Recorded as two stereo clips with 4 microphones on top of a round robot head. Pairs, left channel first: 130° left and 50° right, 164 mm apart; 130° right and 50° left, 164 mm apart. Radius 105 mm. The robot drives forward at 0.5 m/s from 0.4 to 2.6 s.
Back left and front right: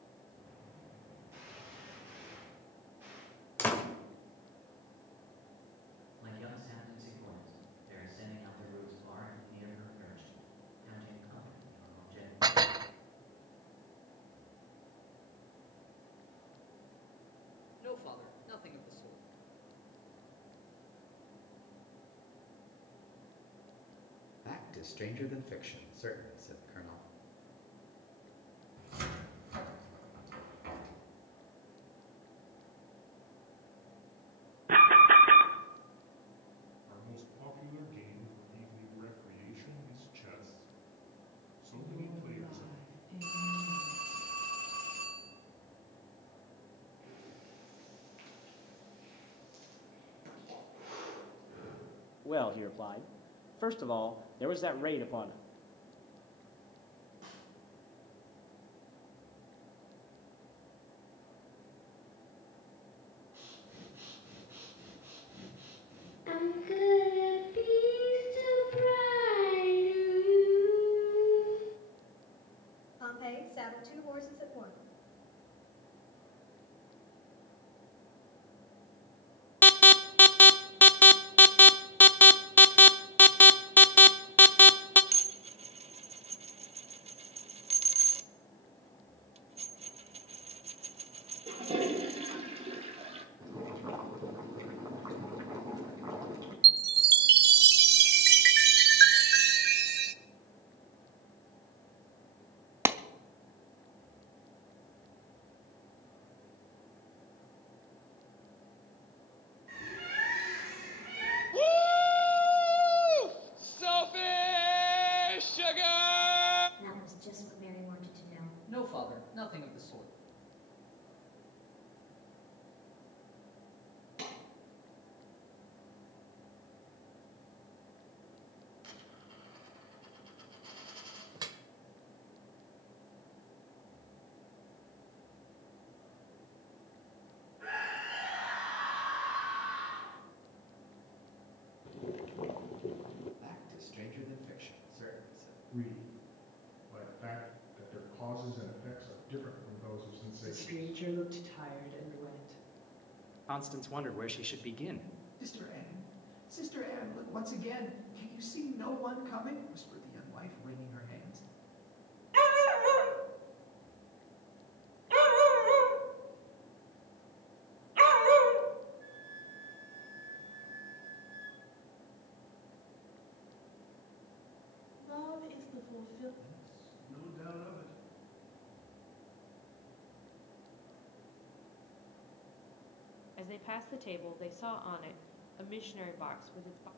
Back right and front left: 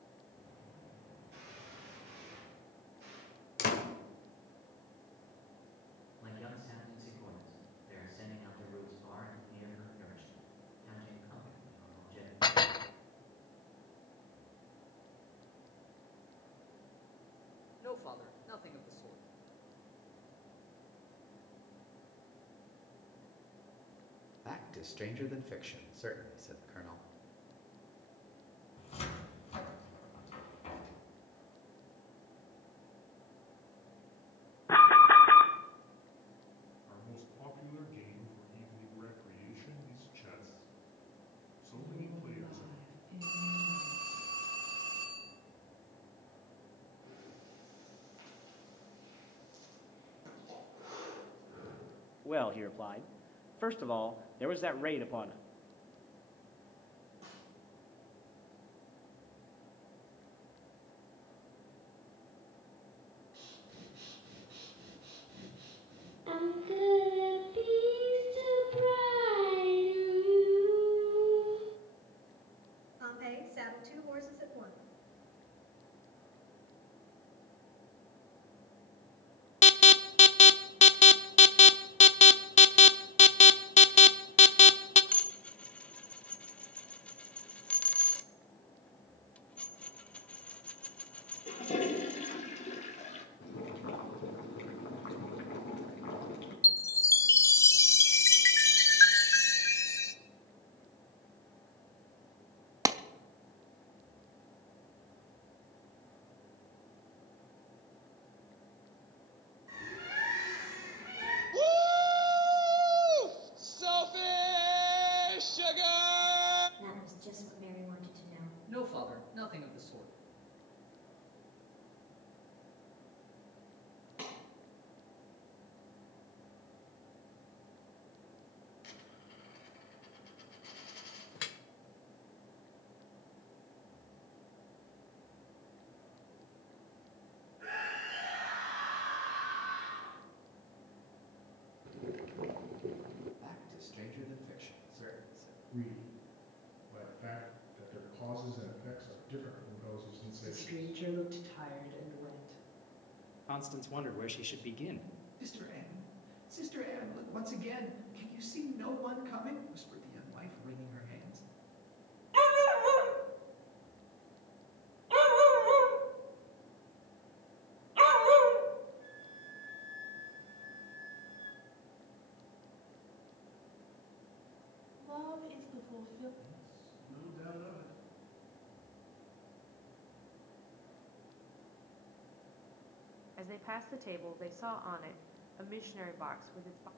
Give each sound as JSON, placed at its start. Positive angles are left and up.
{"t": 1.3, "sound": "a gunshot", "azimuth_deg": 25, "distance_m": 7.0}
{"t": 3.6, "sound": "a door slam", "azimuth_deg": -150, "distance_m": 2.0}
{"t": 6.2, "sound": "a man speaking", "azimuth_deg": -50, "distance_m": 7.5}
{"t": 12.4, "sound": "dishes clattering", "azimuth_deg": -95, "distance_m": 0.6}
{"t": 17.8, "sound": "a man speaking", "azimuth_deg": 160, "distance_m": 1.7}
{"t": 24.4, "sound": "a man speaking", "azimuth_deg": 135, "distance_m": 1.8}
{"t": 28.8, "sound": "a cupboard door", "azimuth_deg": -80, "distance_m": 2.5}
{"t": 34.7, "sound": "an alarm", "azimuth_deg": -65, "distance_m": 1.1}
{"t": 36.9, "sound": "a man speaking", "azimuth_deg": -60, "distance_m": 5.0}
{"t": 41.7, "sound": "a woman speaking", "azimuth_deg": 20, "distance_m": 4.0}
{"t": 43.2, "sound": "a phone ringing", "azimuth_deg": -20, "distance_m": 7.5}
{"t": 47.0, "sound": "breathing", "azimuth_deg": -15, "distance_m": 8.0}
{"t": 52.2, "sound": "a man speaking", "azimuth_deg": 155, "distance_m": 0.9}
{"t": 57.2, "sound": "a snare drum", "azimuth_deg": -5, "distance_m": 7.0}
{"t": 63.3, "sound": "breathing", "azimuth_deg": 30, "distance_m": 3.5}
{"t": 66.3, "sound": "singing", "azimuth_deg": 100, "distance_m": 1.0}
{"t": 73.0, "sound": "a woman speaking", "azimuth_deg": 70, "distance_m": 2.5}
{"t": 79.6, "sound": "an alarm", "azimuth_deg": -155, "distance_m": 0.7}
{"t": 85.1, "sound": "dishes clattering", "azimuth_deg": -55, "distance_m": 0.6}
{"t": 91.5, "sound": "a toilet flushing", "azimuth_deg": -95, "distance_m": 1.8}
{"t": 93.4, "sound": "boiling", "azimuth_deg": -120, "distance_m": 3.5}
{"t": 96.6, "sound": "a chime", "azimuth_deg": -60, "distance_m": 0.6}
{"t": 102.8, "sound": "a clap", "azimuth_deg": 10, "distance_m": 0.7}
{"t": 109.7, "sound": "a bird", "azimuth_deg": -20, "distance_m": 6.5}
{"t": 111.5, "sound": "a shout", "azimuth_deg": 60, "distance_m": 0.7}
{"t": 116.8, "sound": "a woman speaking", "azimuth_deg": 100, "distance_m": 5.5}
{"t": 118.7, "sound": "a man speaking", "azimuth_deg": 65, "distance_m": 3.5}
{"t": 124.2, "sound": "a clap", "azimuth_deg": -30, "distance_m": 8.5}
{"t": 128.8, "sound": "a dropped coin", "azimuth_deg": -110, "distance_m": 4.5}
{"t": 131.3, "sound": "dripping", "azimuth_deg": -115, "distance_m": 0.6}
{"t": 137.6, "sound": "a scream", "azimuth_deg": 35, "distance_m": 8.5}
{"t": 141.8, "sound": "boiling", "azimuth_deg": 80, "distance_m": 0.9}
{"t": 143.4, "sound": "a man speaking", "azimuth_deg": -10, "distance_m": 5.5}
{"t": 145.7, "sound": "a man speaking", "azimuth_deg": 30, "distance_m": 5.0}
{"t": 150.4, "sound": "a woman speaking", "azimuth_deg": 15, "distance_m": 7.0}
{"t": 153.5, "sound": "a man speaking", "azimuth_deg": -145, "distance_m": 1.7}
{"t": 155.4, "sound": "a man speaking", "azimuth_deg": 65, "distance_m": 5.0}
{"t": 162.3, "sound": "a dog barking", "azimuth_deg": -5, "distance_m": 1.4}
{"t": 169.0, "sound": "a flute", "azimuth_deg": -30, "distance_m": 7.0}
{"t": 175.0, "sound": "a woman speaking", "azimuth_deg": 110, "distance_m": 4.0}
{"t": 176.4, "sound": "a man speaking", "azimuth_deg": 40, "distance_m": 6.5}
{"t": 183.4, "sound": "a woman speaking", "azimuth_deg": 115, "distance_m": 0.9}